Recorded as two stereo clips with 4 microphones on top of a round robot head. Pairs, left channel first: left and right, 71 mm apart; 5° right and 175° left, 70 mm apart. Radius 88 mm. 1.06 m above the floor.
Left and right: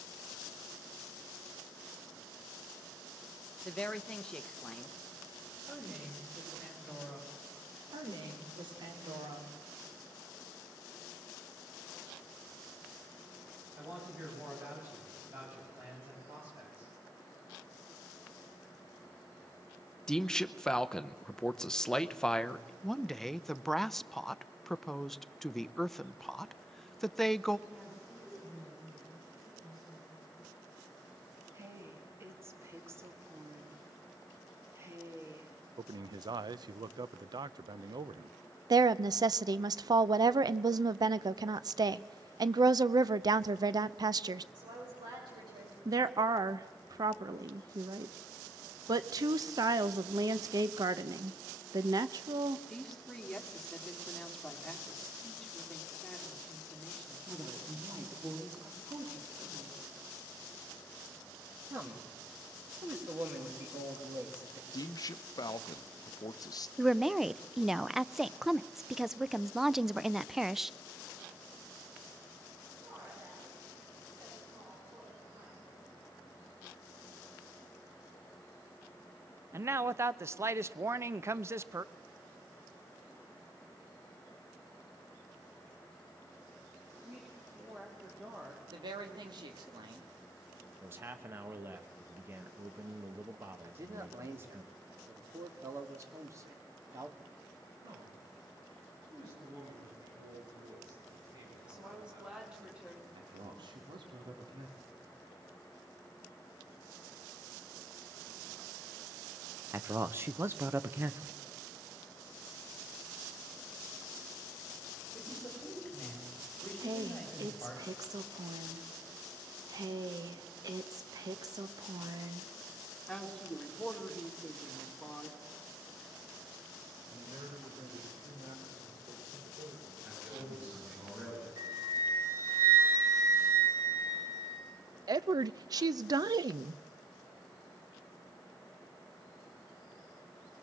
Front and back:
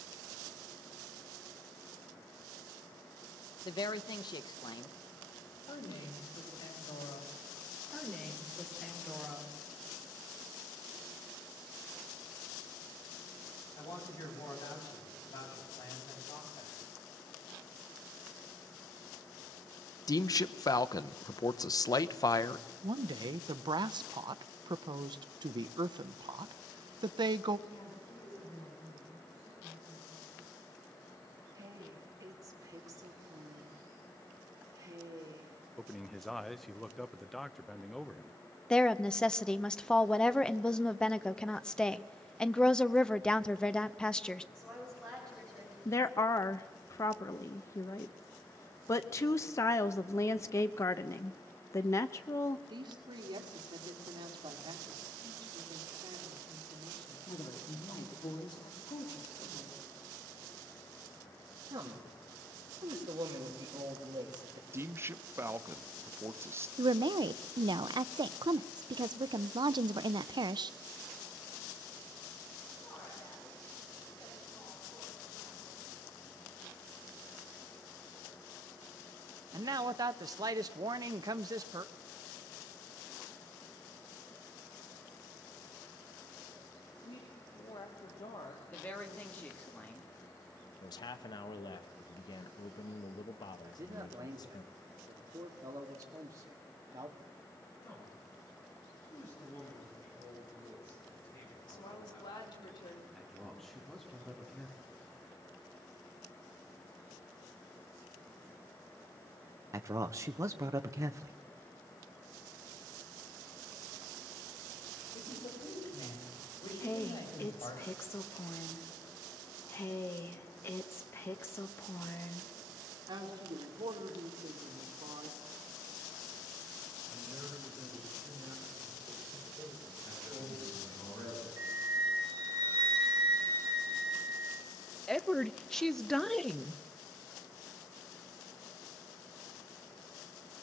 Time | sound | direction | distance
3.6 | a woman speaking | 15° left | 0.9 m
5.7 | a woman speaking | 5° right | 4.5 m
7.9 | a woman speaking | 80° right | 4 m
13.8 | a man speaking | 25° right | 8.5 m
20.1 | a man speaking | 10° left | 0.8 m
22.8 | a woman speaking | 175° left | 0.7 m
27.7 | a woman speaking | 5° right | 8 m
31.5 | a woman speaking | 140° right | 2 m
35.8 | a man speaking | 90° right | 0.6 m
38.7 | a woman speaking | 80° right | 0.6 m
44.5 | a woman speaking | 80° right | 6.5 m
45.9 | a woman speaking | 50° right | 0.8 m
52.7 | a woman speaking | 175° left | 2.5 m
57.3 | a woman speaking | 30° right | 2.5 m
61.7 | a man speaking | 140° right | 2.5 m
64.7 | a man speaking | 125° left | 0.7 m
66.8 | a woman speaking | 175° right | 0.5 m
72.8 | a woman speaking | 45° right | 9.5 m
79.5 | a man speaking | 140° right | 0.7 m
87.0 | a woman speaking | 15° right | 3 m
88.7 | a woman speaking | 70° right | 2 m
90.8 | a man speaking | 30° right | 1.0 m
93.6 | a man speaking | 135° right | 2 m
97.8 | a man speaking | 55° right | 9 m
101.7 | a woman speaking | 10° right | 5 m
103.2 | a man speaking | 85° right | 2.5 m
109.7 | a man speaking | 140° right | 0.8 m
115.1 | a man speaking | 15° left | 3.5 m
116.8 | a woman speaking | 55° right | 1.4 m
123.1 | a man speaking | 175° left | 3 m
127.1 | a man speaking | 115° right | 4 m
130.0 | a man speaking | 20° right | 9 m
131.6 | a flute | 135° right | 2 m
135.1 | a woman speaking | 85° right | 0.5 m